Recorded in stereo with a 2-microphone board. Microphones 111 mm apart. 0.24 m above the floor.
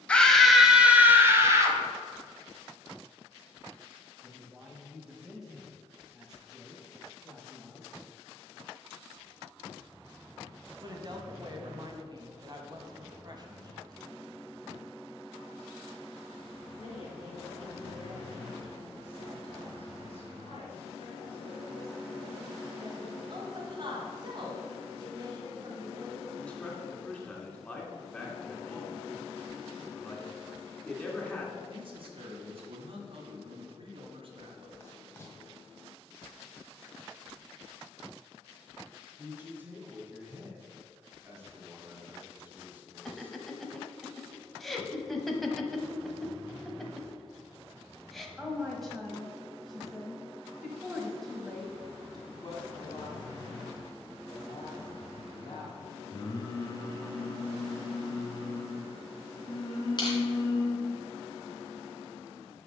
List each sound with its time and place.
0.1 s a scream: 10° left (ahead or behind), 1.1 m; by 1.8 s 30° right (ahead or behind), 1.5 m
4.2 s a man speaking: 5° right (ahead or behind), 1.4 m
10.8 s a woman speaking: 40° right (ahead or behind), 1.4 m
16.8 s a woman speaking: 60° left (ahead or behind), 3.5 m
23.3 s a woman speaking: 40° right (ahead or behind), 1.3 m
25.0 s a woman speaking: 40° right (ahead or behind), 1.8 m
26.4 s a man speaking: 10° left (ahead or behind), 2.5 m
31.7 s a man speaking: 55° right (ahead or behind), 1.8 m
34.8 s writing: 20° left (ahead or behind), 1.6 m
39.2 s a man speaking: 20° right (ahead or behind), 2.5 m
43.0 s laughter: centre (ahead or behind), 1.2 m
48.4 s a woman speaking: centre (ahead or behind), 1.4 m
52.3 s a woman speaking: 45° left (ahead or behind), 2.5 m
56.1 s singing: 35° left (ahead or behind), 1.5 m
60.0 s crushing: 40° left (ahead or behind), 2.5 m